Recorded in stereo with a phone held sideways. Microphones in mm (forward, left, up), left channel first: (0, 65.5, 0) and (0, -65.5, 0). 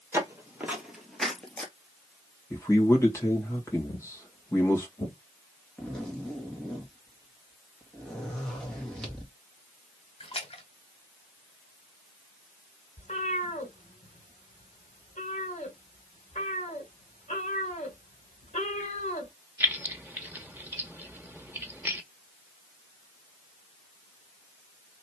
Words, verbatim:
If we would attain happiness, we must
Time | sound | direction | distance
0.1 | footsteps | 20° right (ahead or behind) | 1.5 m
2.5 | a man speaking | 20° left (ahead or behind) | 2.0 m
3.9 | footsteps | 40° left (ahead or behind) | 1.6 m
5.8 | a zipper | 5° left (ahead or behind) | 1.8 m
10.2 | a splash | 45° left (ahead or behind) | 1.3 m
13.0 | a cat meowing | 65° left (ahead or behind) | 1.9 m
19.6 | keys jangling | 15° right (ahead or behind) | 0.7 m